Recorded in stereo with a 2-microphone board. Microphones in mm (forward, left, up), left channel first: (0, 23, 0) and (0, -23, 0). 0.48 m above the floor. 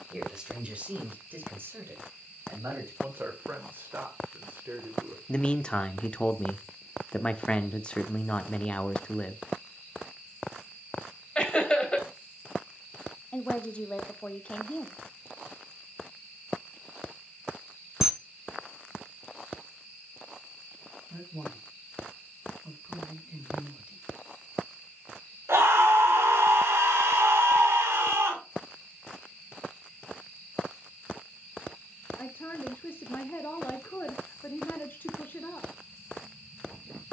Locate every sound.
0.1 s a man speaking: 10° right (ahead or behind), 2.5 m; by 2.9 s 65° right (ahead or behind), 3.5 m
3.0 s a man speaking: 50° right (ahead or behind), 1.8 m
5.3 s a man speaking: 25° left (ahead or behind), 0.7 m
11.3 s laughter: 20° left (ahead or behind), 2.5 m
13.3 s a woman speaking: 25° left (ahead or behind), 0.8 m
18.0 s a camera shutter: 15° right (ahead or behind), 0.9 m
21.1 s a man speaking: 25° right (ahead or behind), 4.5 m
25.5 s a scream: 70° right (ahead or behind), 3 m
32.2 s a woman speaking: 45° left (ahead or behind), 1.0 m